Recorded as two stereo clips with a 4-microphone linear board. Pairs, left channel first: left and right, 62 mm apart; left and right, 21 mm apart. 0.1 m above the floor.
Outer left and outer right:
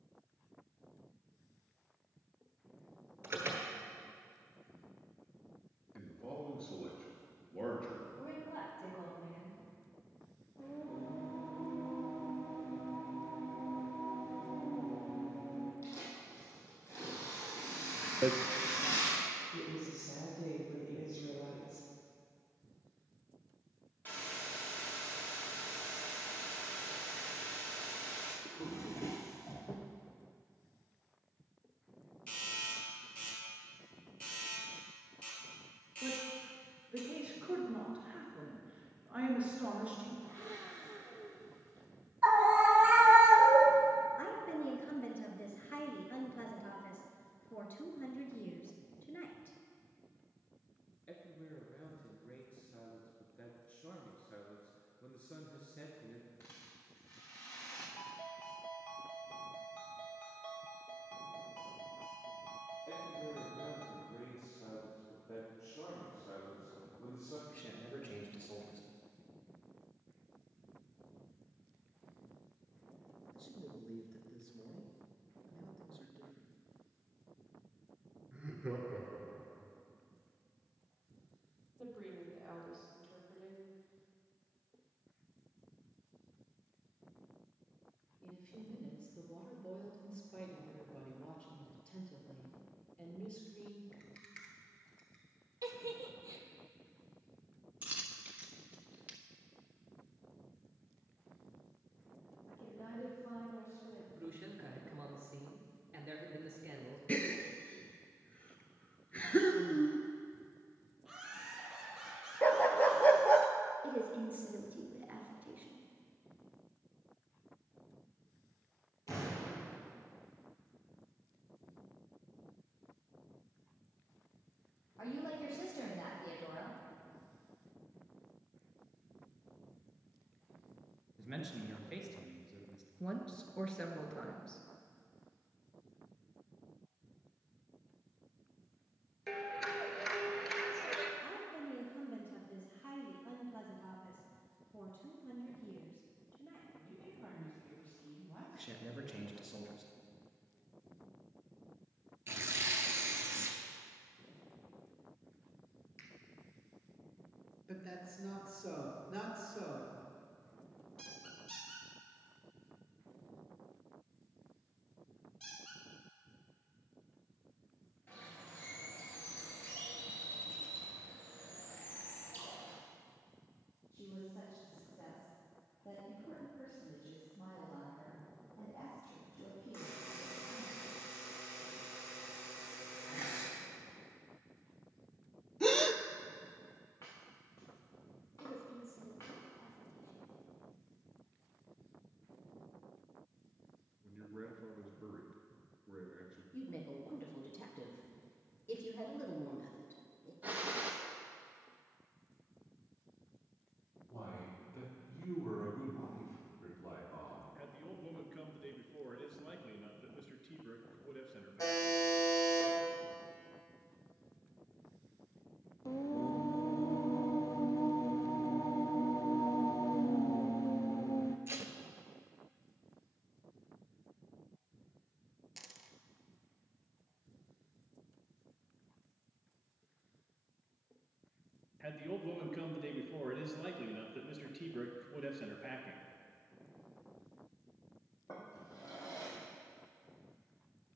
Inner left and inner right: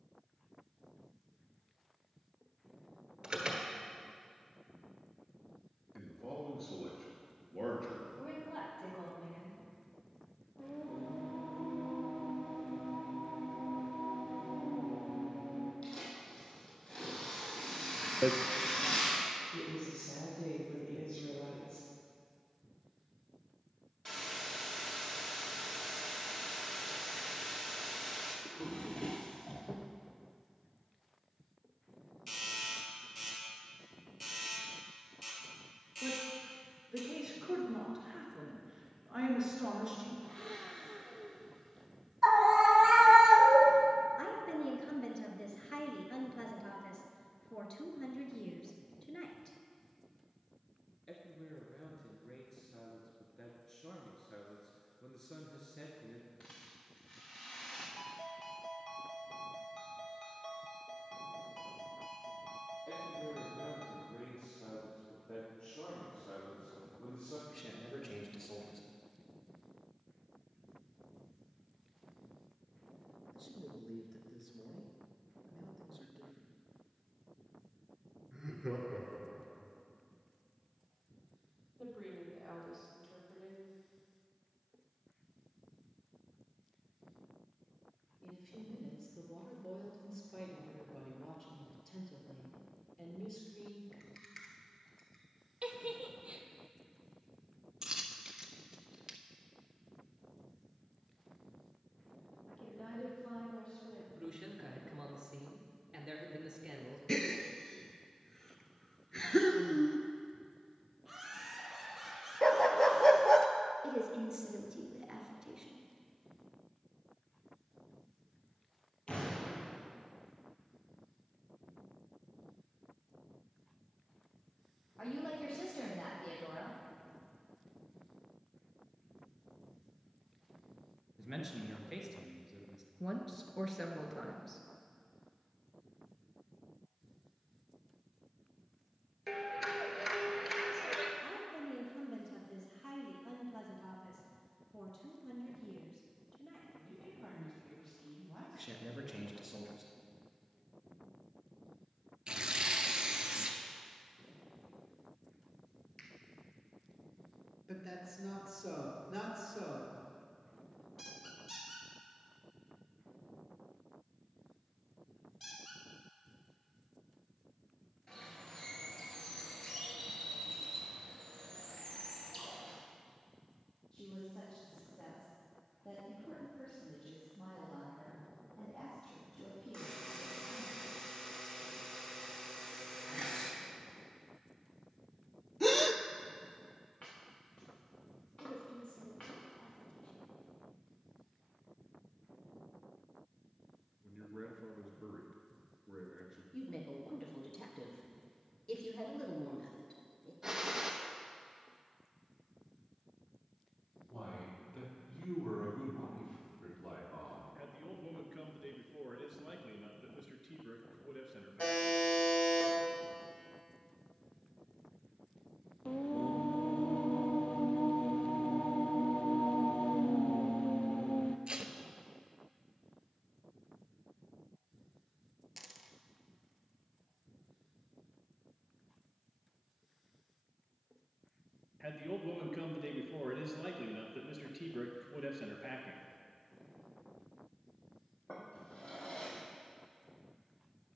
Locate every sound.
3.2 s an alarm: 40° right (ahead or behind), 1.6 m
6.0 s a man speaking: 15° left (ahead or behind), 2.0 m
8.2 s a woman speaking: 45° left (ahead or behind), 4 m
10.6 s singing: 60° left (ahead or behind), 3.5 m
15.8 s tearing paper: 45° left (ahead or behind), 4.5 m
18.2 s hammering: 30° right (ahead or behind), 0.5 m
19.5 s a woman speaking: 70° left (ahead or behind), 3.5 m
24.1 s a hiss: 30° left (ahead or behind), 3 m
28.4 s a drawer: 50° left (ahead or behind), 1.4 m
32.3 s a doorbell: 20° left (ahead or behind), 3 m
36.0 s a woman speaking: 20° right (ahead or behind), 1.8 m
40.2 s a blender: 35° left (ahead or behind), 1.7 m
42.2 s a scream: 20° right (ahead or behind), 1.8 m
44.2 s a woman speaking: 35° left (ahead or behind), 1.3 m
51.1 s a man speaking: 25° left (ahead or behind), 1.3 m
56.4 s a rattle: 45° left (ahead or behind), 2 m
58.0 s a ringtone: 25° left (ahead or behind), 1.5 m
62.9 s a man speaking: 60° left (ahead or behind), 4.5 m
67.5 s a man speaking: 25° left (ahead or behind), 2.5 m
73.3 s a man speaking: 10° left (ahead or behind), 1.5 m
78.3 s laughter: 20° right (ahead or behind), 1.7 m
81.8 s a woman speaking: 5° left (ahead or behind), 3.5 m
88.2 s a woman speaking: 20° left (ahead or behind), 2.5 m
93.9 s a rattle: 20° left (ahead or behind), 1.3 m
95.6 s a giggle: 65° right (ahead or behind), 1.0 m
97.8 s a dropped coin: 25° right (ahead or behind), 1.3 m
102.5 s a woman speaking: 45° left (ahead or behind), 2.5 m
104.1 s a man speaking: 25° right (ahead or behind), 1.4 m
107.1 s a gasp: 25° left (ahead or behind), 0.8 m
111.0 s laughter: 5° right (ahead or behind), 3.5 m
112.4 s a dog barking: 30° left (ahead or behind), 0.6 m
113.8 s a woman speaking: 25° right (ahead or behind), 1.4 m
119.1 s an explosion: 60° left (ahead or behind), 3 m
125.0 s a woman speaking: 65° left (ahead or behind), 3.5 m
131.2 s a man speaking: 5° right (ahead or behind), 1.3 m
133.0 s a woman speaking: 15° left (ahead or behind), 1.2 m
139.3 s a clap: 5° left (ahead or behind), 1.2 m
141.2 s a woman speaking: 30° left (ahead or behind), 3.5 m
146.8 s a woman speaking: 25° left (ahead or behind), 3.5 m
148.5 s a man speaking: 5° right (ahead or behind), 1.4 m
152.3 s tearing paper: 45° right (ahead or behind), 1.0 m
156.0 s a finger snap: 45° left (ahead or behind), 1.7 m
157.7 s a man speaking: 5° right (ahead or behind), 2 m
161.0 s a squeak: 5° left (ahead or behind), 2 m
168.1 s a bird: 35° left (ahead or behind), 2 m
173.9 s a woman speaking: 55° left (ahead or behind), 3.5 m
179.7 s a buzzer: 45° left (ahead or behind), 3 m
185.6 s a gasp: 10° left (ahead or behind), 0.5 m
187.0 s chopping: 65° left (ahead or behind), 3.5 m
188.4 s a woman speaking: 55° left (ahead or behind), 3 m
194.0 s a man speaking: 15° right (ahead or behind), 1.3 m
196.5 s a woman speaking: 35° left (ahead or behind), 2.0 m
200.4 s a gunshot: 25° right (ahead or behind), 1.2 m
204.1 s a man speaking: 50° left (ahead or behind), 3.5 m
207.6 s a man speaking: 5° left (ahead or behind), 1.1 m
211.6 s a buzzer: 70° left (ahead or behind), 4.5 m
215.8 s singing: 70° left (ahead or behind), 0.6 m
221.5 s tape being pulled: 45° right (ahead or behind), 0.7 m
225.6 s a dropped coin: centre (ahead or behind), 0.6 m
231.8 s a man speaking: centre (ahead or behind), 1.4 m
238.3 s a drawer: 65° left (ahead or behind), 2.5 m